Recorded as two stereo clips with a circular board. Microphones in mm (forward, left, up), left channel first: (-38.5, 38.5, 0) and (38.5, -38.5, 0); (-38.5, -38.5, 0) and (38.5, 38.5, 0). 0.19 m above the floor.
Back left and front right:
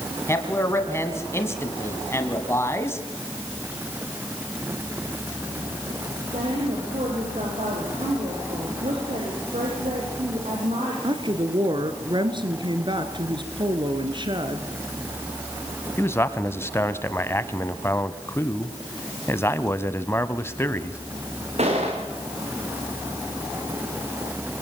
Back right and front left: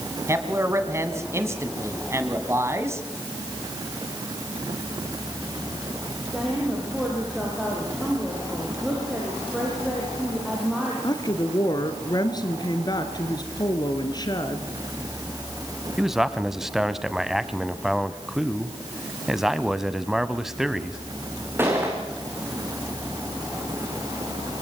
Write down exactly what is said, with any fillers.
Kepler repents instantly and replies, after the war, Remsen came back to his polo in Chad. He was often as astonished at my acumen in following a clue as I was at his marvelous theories.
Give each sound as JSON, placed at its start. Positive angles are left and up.
{"t": 0.3, "sound": "a man speaking", "azimuth_deg": 90, "distance_m": 1.8}
{"t": 6.3, "sound": "a woman speaking", "azimuth_deg": -45, "distance_m": 6.0}
{"t": 11.0, "sound": "a woman speaking", "azimuth_deg": -85, "distance_m": 2.5}
{"t": 16.0, "sound": "a man speaking", "azimuth_deg": 125, "distance_m": 1.0}
{"t": 21.6, "sound": "a gunshot", "azimuth_deg": -25, "distance_m": 6.0}